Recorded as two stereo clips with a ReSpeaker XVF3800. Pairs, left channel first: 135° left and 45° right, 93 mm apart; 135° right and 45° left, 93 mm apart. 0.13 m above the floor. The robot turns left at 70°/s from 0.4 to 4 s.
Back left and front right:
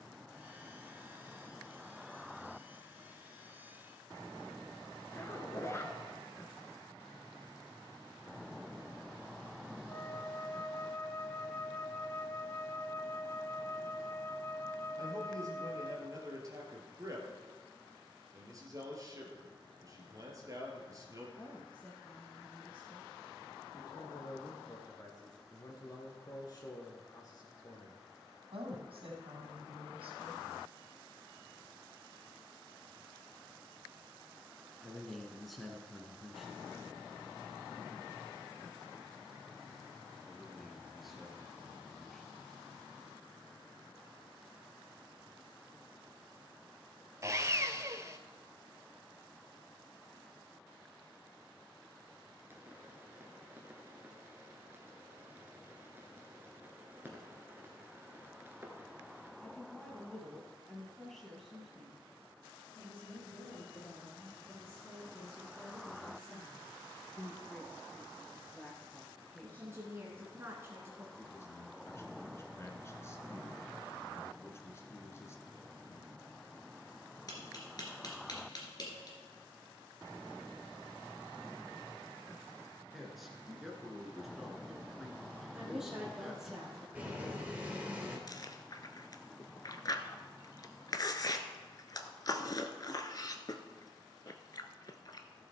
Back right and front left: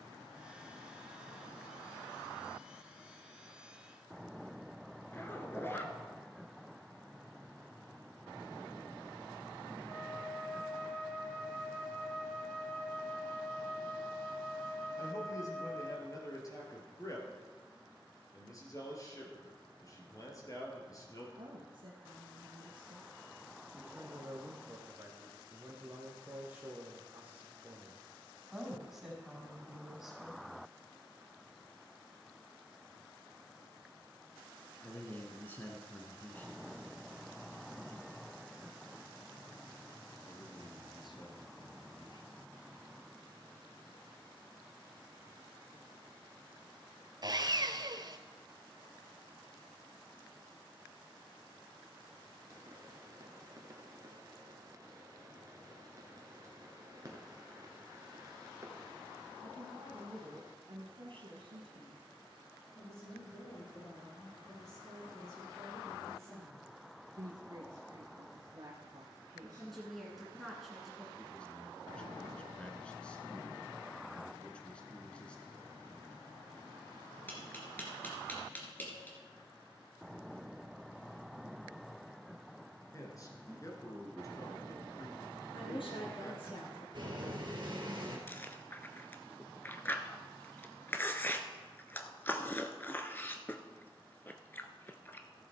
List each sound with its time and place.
5.1 s a zipper: 175° left, 1.2 m
9.9 s a flute: 160° left, 1.0 m
15.0 s a man speaking: 90° right, 2.5 m
21.4 s a woman speaking: 65° left, 3 m
23.7 s a man speaking: 110° left, 1.4 m
28.5 s a woman speaking: 45° right, 5 m
34.8 s a man speaking: 135° right, 1.1 m
40.2 s a man speaking: 135° right, 1.8 m
47.2 s sawing: 10° left, 0.7 m
52.5 s a pop: 10° left, 1.9 m
59.4 s a woman speaking: 50° left, 3.5 m
62.8 s a woman speaking: 175° left, 4.5 m
67.1 s a woman speaking: 70° left, 1.5 m
69.4 s a woman speaking: 45° right, 1.5 m
71.2 s a man speaking: 155° left, 1.3 m
77.3 s tapping: 160° left, 2 m
82.9 s a man speaking: 130° right, 1.7 m
85.5 s a woman speaking: 130° right, 3.5 m
87.0 s boiling: 30° left, 3 m
88.3 s chewing: 160° left, 0.8 m